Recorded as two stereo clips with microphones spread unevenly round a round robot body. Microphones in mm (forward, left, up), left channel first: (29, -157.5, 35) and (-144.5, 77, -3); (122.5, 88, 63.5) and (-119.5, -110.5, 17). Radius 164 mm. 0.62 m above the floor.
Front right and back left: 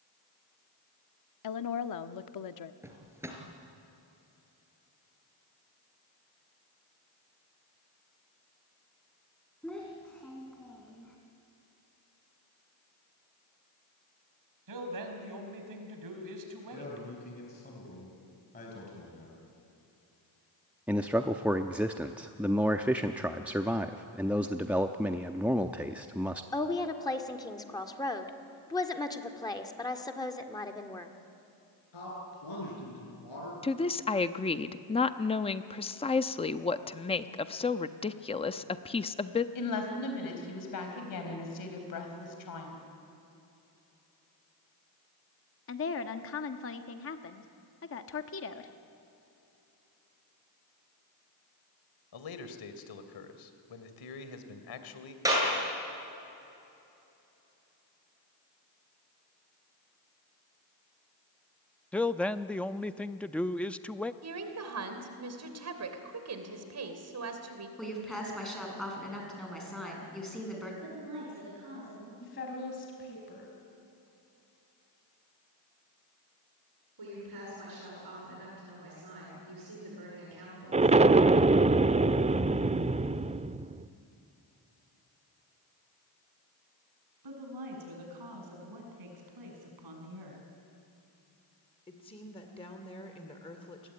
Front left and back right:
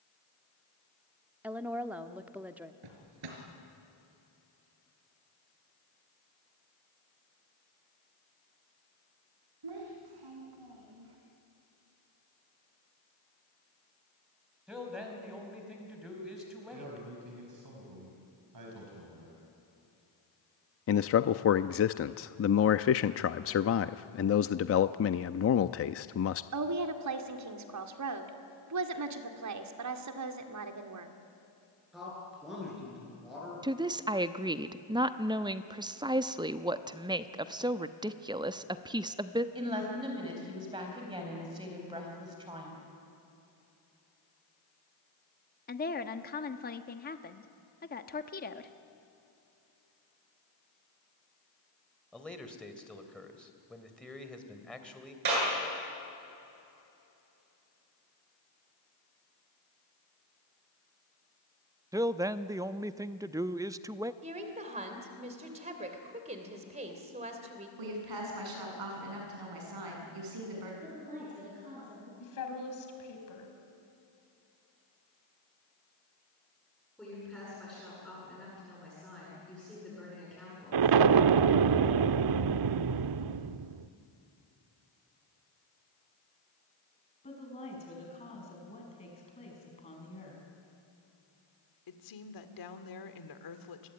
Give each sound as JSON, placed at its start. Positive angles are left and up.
{"t": 1.4, "sound": "a woman speaking", "azimuth_deg": -60, "distance_m": 1.1}
{"t": 2.8, "sound": "a drawer", "azimuth_deg": -150, "distance_m": 4.0}
{"t": 9.6, "sound": "a child speaking", "azimuth_deg": -140, "distance_m": 3.0}
{"t": 14.7, "sound": "a man speaking", "azimuth_deg": 130, "distance_m": 5.0}
{"t": 16.7, "sound": "a man speaking", "azimuth_deg": -115, "distance_m": 4.5}
{"t": 20.9, "sound": "a man speaking", "azimuth_deg": 55, "distance_m": 0.6}
{"t": 26.5, "sound": "a woman speaking", "azimuth_deg": -135, "distance_m": 2.0}
{"t": 31.9, "sound": "a man speaking", "azimuth_deg": -50, "distance_m": 8.5}
{"t": 33.6, "sound": "a woman speaking", "azimuth_deg": -115, "distance_m": 0.8}
{"t": 39.5, "sound": "a woman speaking", "azimuth_deg": -65, "distance_m": 4.0}
{"t": 45.7, "sound": "a woman speaking", "azimuth_deg": -20, "distance_m": 1.3}
{"t": 52.1, "sound": "a man speaking", "azimuth_deg": -50, "distance_m": 2.5}
{"t": 55.2, "sound": "a clap", "azimuth_deg": -155, "distance_m": 9.5}
{"t": 61.9, "sound": "a man speaking", "azimuth_deg": -155, "distance_m": 0.6}
{"t": 64.2, "sound": "a woman speaking", "azimuth_deg": 150, "distance_m": 3.0}
{"t": 67.8, "sound": "a woman speaking", "azimuth_deg": -140, "distance_m": 7.0}
{"t": 70.8, "sound": "a woman speaking", "azimuth_deg": 150, "distance_m": 8.5}
{"t": 72.2, "sound": "a woman speaking", "azimuth_deg": 5, "distance_m": 4.5}
{"t": 77.0, "sound": "a woman speaking", "azimuth_deg": 130, "distance_m": 9.0}
{"t": 80.7, "sound": "an explosion", "azimuth_deg": -165, "distance_m": 0.7}
{"t": 87.2, "sound": "a woman speaking", "azimuth_deg": 110, "distance_m": 6.0}
{"t": 91.9, "sound": "a woman speaking", "azimuth_deg": 25, "distance_m": 2.0}